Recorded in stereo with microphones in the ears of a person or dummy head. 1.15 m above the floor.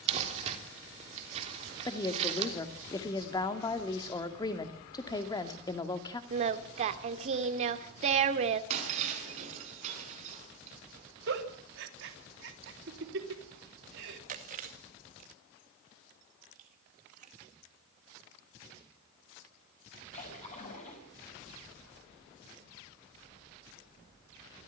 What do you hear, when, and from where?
0.1 s crumpling: 40° right (ahead or behind), 3.5 m
1.9 s a woman speaking: 25° left (ahead or behind), 2.5 m
6.3 s singing: 45° right (ahead or behind), 1.4 m
8.7 s breaking glass: 40° right (ahead or behind), 7 m
11.3 s a giggle: 70° right (ahead or behind), 3 m
14.3 s chewing: 45° right (ahead or behind), 1.9 m
20.1 s a splash: 40° left (ahead or behind), 6.5 m